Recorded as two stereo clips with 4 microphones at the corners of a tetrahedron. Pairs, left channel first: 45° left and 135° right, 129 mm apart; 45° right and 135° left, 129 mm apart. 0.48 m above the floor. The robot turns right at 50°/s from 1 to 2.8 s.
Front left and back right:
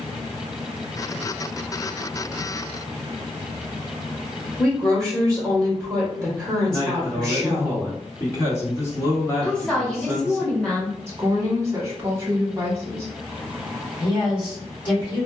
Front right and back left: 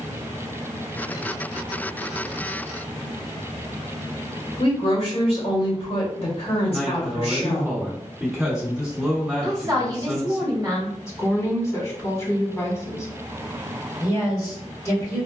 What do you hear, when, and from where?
4.6 s a woman speaking: 35° right, 1.6 m
6.7 s a man speaking: 50° left, 1.4 m
9.4 s a woman speaking: 120° left, 1.3 m
11.1 s a woman speaking: 85° right, 1.3 m
14.0 s a man speaking: 5° left, 1.8 m